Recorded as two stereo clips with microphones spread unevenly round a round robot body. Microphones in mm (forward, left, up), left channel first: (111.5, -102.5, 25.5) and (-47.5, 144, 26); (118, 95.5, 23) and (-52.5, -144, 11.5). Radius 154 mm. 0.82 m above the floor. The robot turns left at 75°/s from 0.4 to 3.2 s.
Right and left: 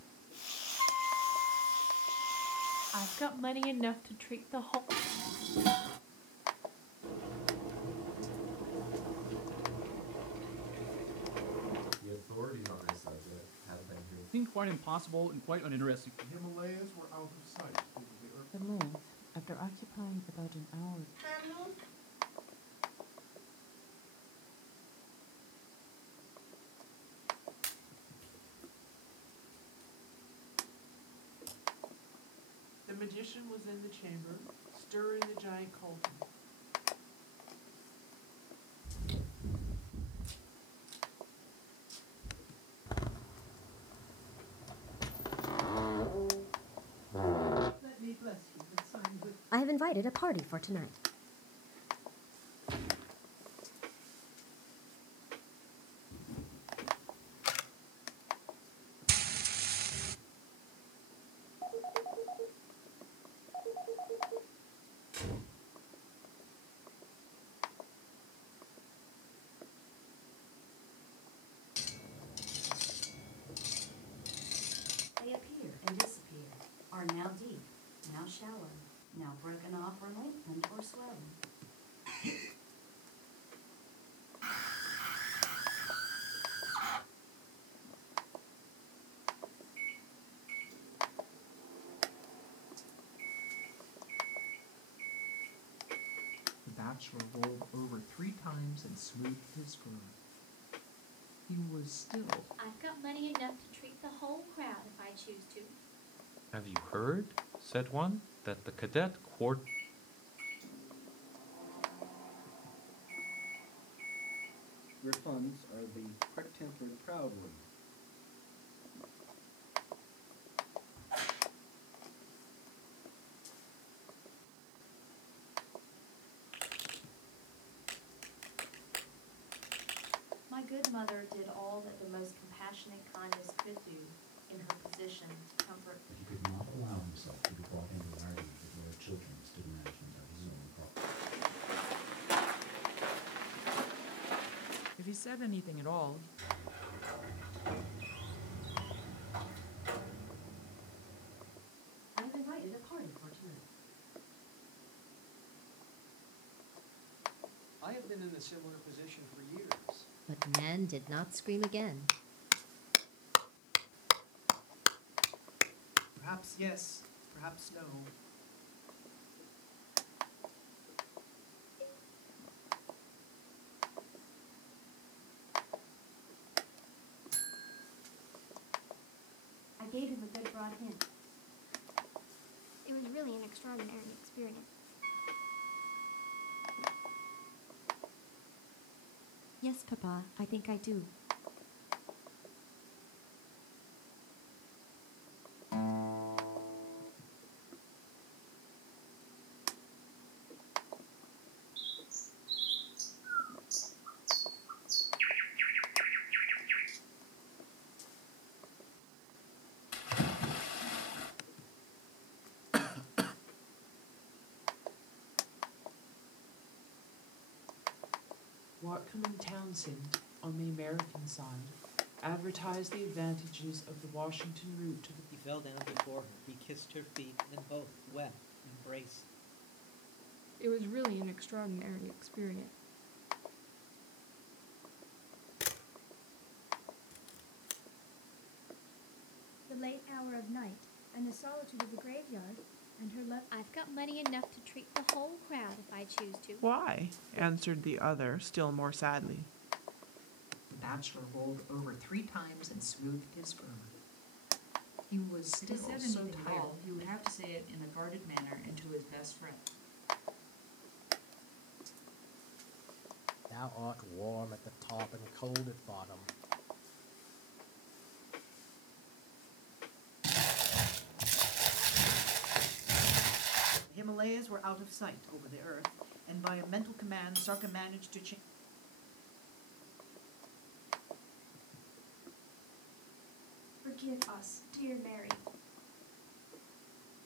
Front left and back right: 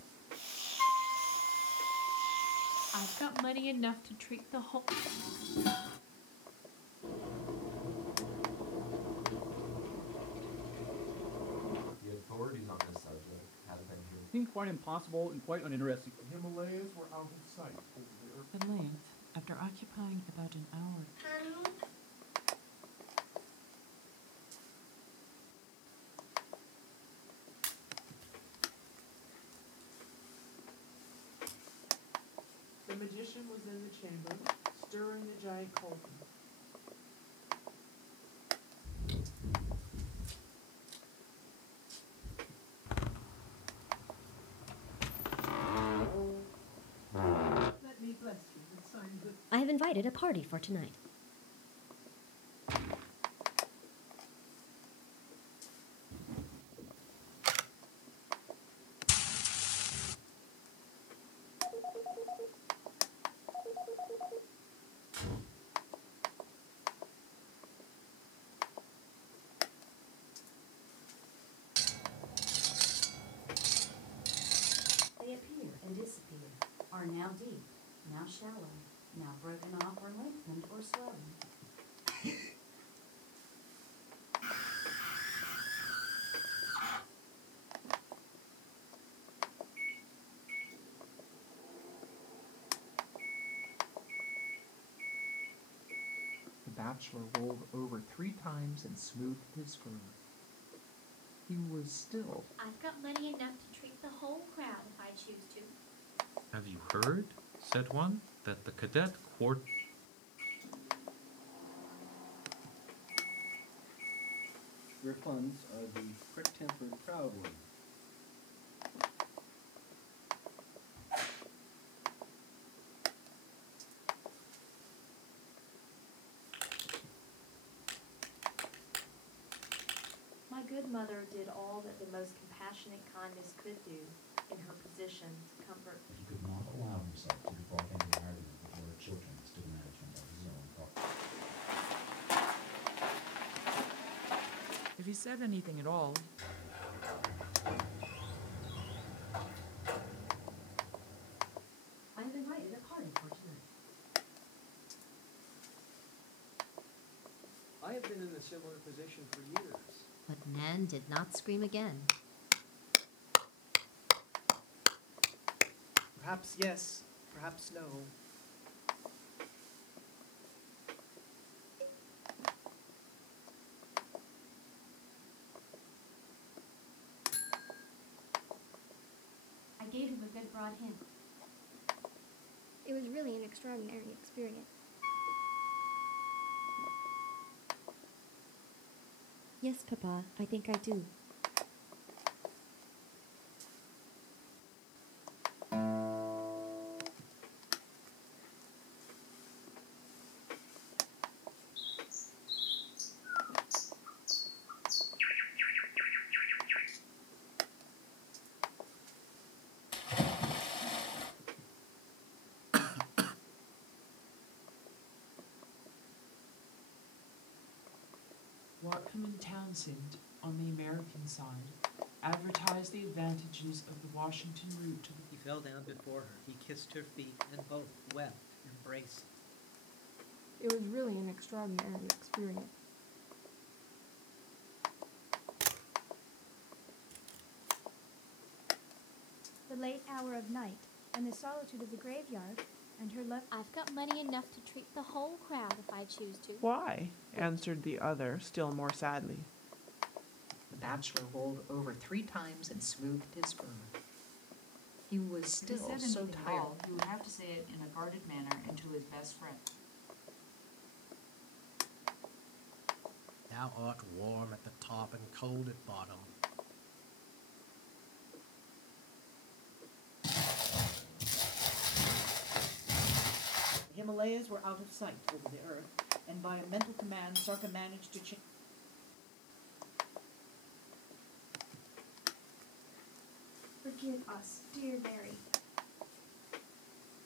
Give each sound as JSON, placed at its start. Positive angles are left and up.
{"t": 0.8, "sound": "a flute", "azimuth_deg": 20, "distance_m": 3.0}
{"t": 2.9, "sound": "a woman speaking", "azimuth_deg": 45, "distance_m": 1.8}
{"t": 4.9, "sound": "dishes clattering", "azimuth_deg": 100, "distance_m": 0.7}
{"t": 7.0, "sound": "boiling", "azimuth_deg": 130, "distance_m": 6.5}
{"t": 12.0, "sound": "a man speaking", "azimuth_deg": 80, "distance_m": 5.5}
{"t": 14.3, "sound": "a man speaking", "azimuth_deg": 150, "distance_m": 0.6}
{"t": 16.2, "sound": "a man speaking", "azimuth_deg": 150, "distance_m": 6.0}
{"t": 18.5, "sound": "a woman speaking", "azimuth_deg": -135, "distance_m": 0.9}
{"t": 21.2, "sound": "a child speaking", "azimuth_deg": 105, "distance_m": 3.5}
{"t": 27.6, "sound": "a pop", "azimuth_deg": -170, "distance_m": 5.0}
{"t": 32.9, "sound": "a woman speaking", "azimuth_deg": 135, "distance_m": 3.0}
{"t": 38.8, "sound": "chewing", "azimuth_deg": 180, "distance_m": 6.0}
{"t": 42.9, "sound": "a door slam", "azimuth_deg": 20, "distance_m": 1.0}
{"t": 47.8, "sound": "a man speaking", "azimuth_deg": 95, "distance_m": 2.5}
{"t": 49.5, "sound": "a woman speaking", "azimuth_deg": 10, "distance_m": 0.7}
{"t": 52.7, "sound": "a gunshot", "azimuth_deg": -160, "distance_m": 1.1}
{"t": 56.1, "sound": "a camera shutter", "azimuth_deg": -100, "distance_m": 0.6}
{"t": 59.1, "sound": "frying", "azimuth_deg": 75, "distance_m": 0.5}
{"t": 61.6, "sound": "a phone ringing", "azimuth_deg": 135, "distance_m": 2.5}
{"t": 65.1, "sound": "a gunshot", "azimuth_deg": -175, "distance_m": 6.5}
{"t": 71.8, "sound": "a clink", "azimuth_deg": -125, "distance_m": 0.6}
{"t": 75.2, "sound": "a woman speaking", "azimuth_deg": 160, "distance_m": 7.5}
{"t": 82.1, "sound": "a gasp", "azimuth_deg": 155, "distance_m": 8.0}
{"t": 84.4, "sound": "a scream", "azimuth_deg": 125, "distance_m": 6.5}
{"t": 89.8, "sound": "a microwave", "azimuth_deg": 165, "distance_m": 2.5}
{"t": 96.7, "sound": "a woman speaking", "azimuth_deg": -30, "distance_m": 1.3}
{"t": 102.6, "sound": "a woman speaking", "azimuth_deg": 180, "distance_m": 3.5}
{"t": 106.5, "sound": "a man speaking", "azimuth_deg": -145, "distance_m": 0.9}
{"t": 109.7, "sound": "a microwave", "azimuth_deg": 95, "distance_m": 5.5}
{"t": 115.0, "sound": "a man speaking", "azimuth_deg": -5, "distance_m": 2.0}
{"t": 121.0, "sound": "a crack", "azimuth_deg": 175, "distance_m": 4.5}
{"t": 126.5, "sound": "tapping", "azimuth_deg": -170, "distance_m": 4.5}
{"t": 130.5, "sound": "a woman speaking", "azimuth_deg": 145, "distance_m": 3.0}
{"t": 136.1, "sound": "a man speaking", "azimuth_deg": 165, "distance_m": 4.0}
{"t": 141.0, "sound": "footsteps", "azimuth_deg": 70, "distance_m": 2.5}
{"t": 145.0, "sound": "a woman speaking", "azimuth_deg": -90, "distance_m": 0.6}
{"t": 146.4, "sound": "a sliding door", "azimuth_deg": 70, "distance_m": 7.0}
{"t": 152.2, "sound": "a woman speaking", "azimuth_deg": 140, "distance_m": 7.5}
{"t": 157.8, "sound": "a man speaking", "azimuth_deg": 140, "distance_m": 2.5}
{"t": 160.3, "sound": "a woman speaking", "azimuth_deg": 70, "distance_m": 0.7}
{"t": 162.1, "sound": "a clap", "azimuth_deg": -10, "distance_m": 0.7}
{"t": 166.2, "sound": "a man speaking", "azimuth_deg": -35, "distance_m": 2.0}
{"t": 171.8, "sound": "a cowbell", "azimuth_deg": -100, "distance_m": 0.8}
{"t": 177.3, "sound": "a buzzer", "azimuth_deg": 110, "distance_m": 3.5}
{"t": 179.8, "sound": "a woman speaking", "azimuth_deg": -155, "distance_m": 2.5}
{"t": 182.8, "sound": "a woman speaking", "azimuth_deg": -70, "distance_m": 1.0}
{"t": 185.0, "sound": "a flute", "azimuth_deg": 60, "distance_m": 0.6}
{"t": 189.6, "sound": "a woman speaking", "azimuth_deg": -65, "distance_m": 0.6}
{"t": 195.7, "sound": "a guitar", "azimuth_deg": -40, "distance_m": 1.5}
{"t": 201.8, "sound": "a bird", "azimuth_deg": 100, "distance_m": 1.8}
{"t": 209.9, "sound": "a splash", "azimuth_deg": -20, "distance_m": 3.0}
{"t": 212.7, "sound": "a cough", "azimuth_deg": -145, "distance_m": 0.6}
{"t": 218.8, "sound": "a woman speaking", "azimuth_deg": 35, "distance_m": 3.0}
{"t": 225.3, "sound": "a man speaking", "azimuth_deg": 5, "distance_m": 1.4}
{"t": 230.6, "sound": "a woman speaking", "azimuth_deg": 160, "distance_m": 1.0}
{"t": 235.6, "sound": "a camera shutter", "azimuth_deg": -115, "distance_m": 0.9}
{"t": 239.7, "sound": "a woman speaking", "azimuth_deg": -35, "distance_m": 1.1}
{"t": 243.5, "sound": "a woman speaking", "azimuth_deg": -15, "distance_m": 0.8}
{"t": 246.6, "sound": "a woman speaking", "azimuth_deg": 145, "distance_m": 0.6}
{"t": 250.7, "sound": "a woman speaking", "azimuth_deg": -35, "distance_m": 2.0}
{"t": 255.6, "sound": "a woman speaking", "azimuth_deg": 65, "distance_m": 6.5}
{"t": 259.7, "sound": "chewing", "azimuth_deg": -25, "distance_m": 1.1}
{"t": 263.5, "sound": "a man speaking", "azimuth_deg": -135, "distance_m": 0.7}
{"t": 270.2, "sound": "crumpling", "azimuth_deg": 130, "distance_m": 1.8}
{"t": 273.9, "sound": "a man speaking", "azimuth_deg": 165, "distance_m": 1.8}
{"t": 277.4, "sound": "cutlery clinking", "azimuth_deg": 55, "distance_m": 4.0}
{"t": 283.8, "sound": "a woman speaking", "azimuth_deg": 140, "distance_m": 8.0}